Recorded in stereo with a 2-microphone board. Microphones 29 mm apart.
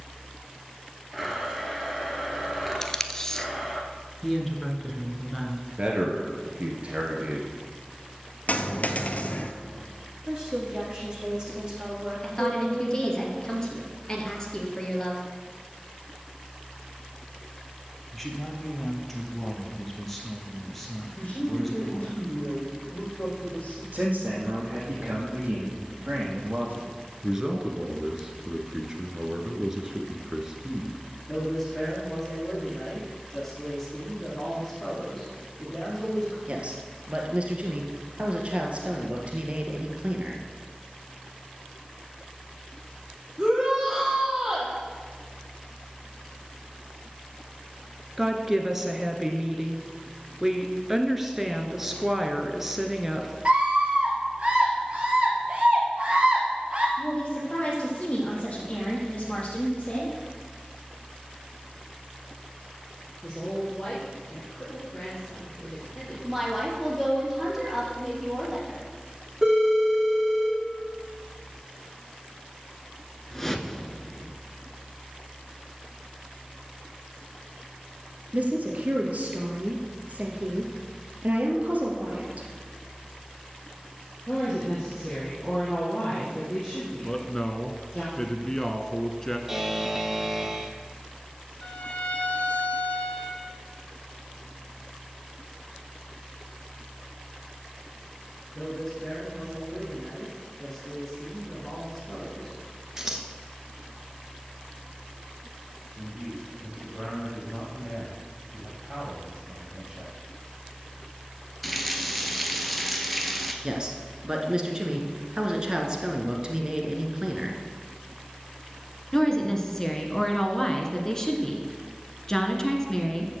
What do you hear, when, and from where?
1.1 s a blender: 5° right (ahead or behind), 1.6 m
2.8 s tape being pulled: 20° left (ahead or behind), 0.6 m
4.2 s a woman speaking: centre (ahead or behind), 1.9 m
5.8 s a man speaking: 35° right (ahead or behind), 1.9 m
8.5 s a dropped coin: 55° left (ahead or behind), 0.8 m
10.2 s a woman speaking: 30° right (ahead or behind), 5 m
12.2 s a woman speaking: 20° left (ahead or behind), 2.5 m
18.1 s a man speaking: 5° left (ahead or behind), 2 m
21.2 s a man speaking: 50° left (ahead or behind), 5 m
23.9 s a man speaking: 60° right (ahead or behind), 3.5 m
27.2 s a man speaking: 15° right (ahead or behind), 1.6 m
31.3 s a man speaking: 15° left (ahead or behind), 5 m
36.5 s a man speaking: 40° right (ahead or behind), 2 m
43.4 s a shout: 20° right (ahead or behind), 4 m
48.2 s a woman speaking: 10° right (ahead or behind), 1.4 m
53.5 s a scream: 40° right (ahead or behind), 1.9 m
57.0 s a woman speaking: 40° left (ahead or behind), 4.5 m
63.2 s a woman speaking: 30° left (ahead or behind), 3.5 m
66.2 s a woman speaking: 5° right (ahead or behind), 3 m
69.4 s a phone ringing: 30° right (ahead or behind), 6 m
73.3 s a whoosh: 10° left (ahead or behind), 1.0 m
78.3 s a woman speaking: 50° right (ahead or behind), 2 m
84.3 s a woman speaking: 10° left (ahead or behind), 3.5 m
87.0 s a man speaking: 20° left (ahead or behind), 1.1 m
89.5 s a buzzer: 10° right (ahead or behind), 0.7 m
91.6 s a violin: 45° left (ahead or behind), 1.4 m
98.5 s a man speaking: 10° left (ahead or behind), 6 m
103.0 s scissors: 15° right (ahead or behind), 1.1 m
106.0 s a man speaking: 25° right (ahead or behind), 3 m
111.6 s a running tap: centre (ahead or behind), 1.2 m
113.6 s a man speaking: 25° right (ahead or behind), 1.6 m
119.1 s a woman speaking: 20° left (ahead or behind), 1.5 m